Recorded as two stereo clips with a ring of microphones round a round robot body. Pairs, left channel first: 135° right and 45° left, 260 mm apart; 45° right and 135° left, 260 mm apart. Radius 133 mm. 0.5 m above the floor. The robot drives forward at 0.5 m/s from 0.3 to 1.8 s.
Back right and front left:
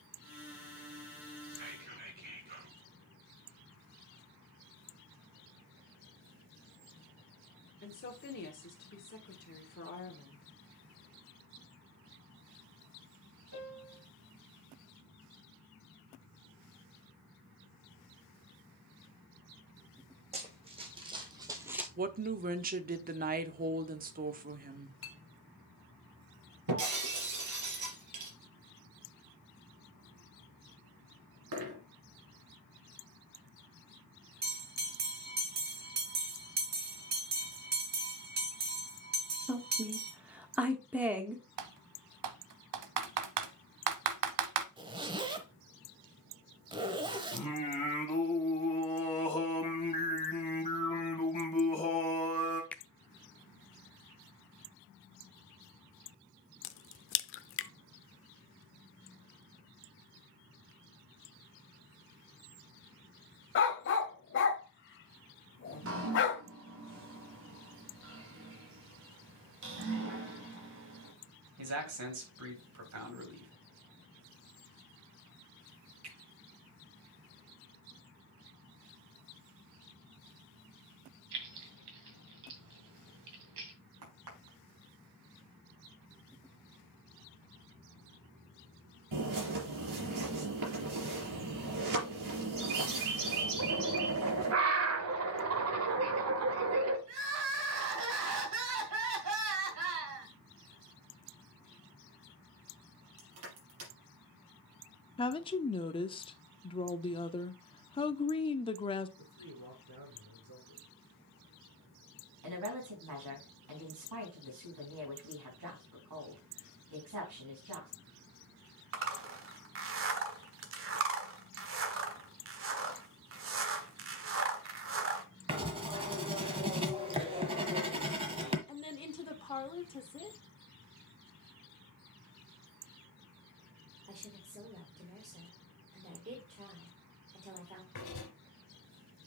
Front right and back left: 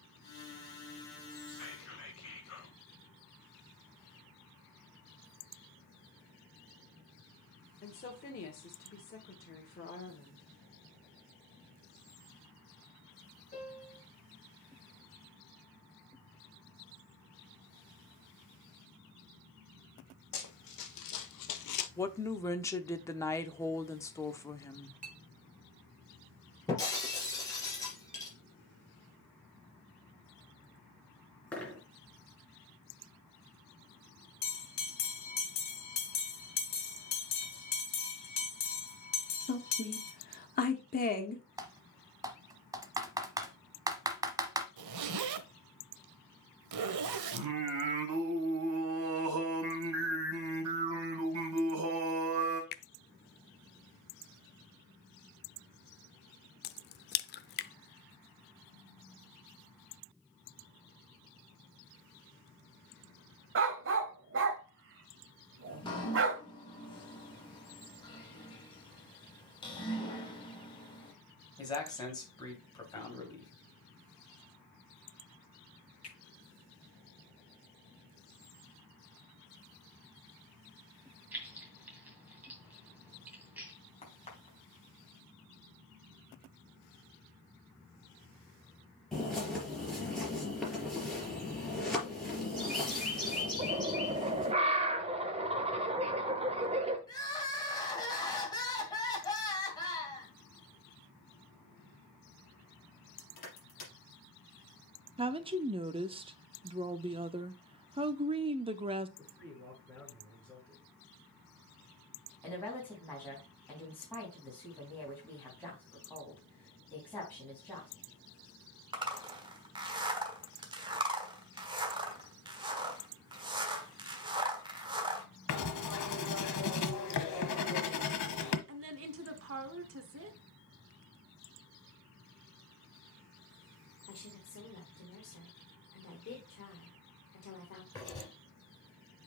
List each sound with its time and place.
1.5 s whispering: 10° right, 4.5 m
7.8 s a woman speaking: 95° right, 1.5 m
13.5 s a piano: 15° left, 5 m
20.3 s running footsteps: 20° right, 2 m; by 21.9 s 40° right, 0.8 m
22.0 s a woman speaking: 25° left, 0.9 m
25.0 s a clink: 165° right, 1.2 m
26.7 s breaking glass: 35° left, 3.5 m
31.5 s a dropped coin: 40° left, 3 m
34.4 s a bell: 10° right, 2.5 m
39.5 s a woman speaking: 35° right, 1.5 m
41.6 s typing on a keyboard: 60° left, 0.8 m
44.8 s a zipper: 115° left, 0.8 m
47.3 s singing: 160° left, 2.5 m
52.7 s a finger snap: 55° right, 0.5 m
56.6 s a crack: 95° right, 0.6 m
63.5 s a dog barking: straight behind, 1.0 m
65.7 s dripping: 25° left, 2 m
71.6 s a man speaking: 30° left, 3.5 m
76.0 s a finger snap: 15° left, 5 m
81.3 s keys jangling: 50° left, 2 m
84.0 s a crack: 20° left, 4.5 m
89.1 s a bird: 45° left, 4 m
93.6 s a bird: 70° left, 1.2 m
97.1 s crying: 30° left, 2.0 m
103.2 s crushing: 10° left, 5 m
105.2 s a woman speaking: straight behind, 0.7 m
109.2 s a man speaking: 40° left, 6 m
112.4 s a woman speaking: 35° left, 3.5 m
118.9 s a zipper: 65° left, 1.4 m
125.5 s writing: 25° right, 1.4 m
128.7 s a woman speaking: 155° left, 1.2 m
134.1 s a woman speaking: 10° right, 2 m
137.9 s writing: 120° right, 2.5 m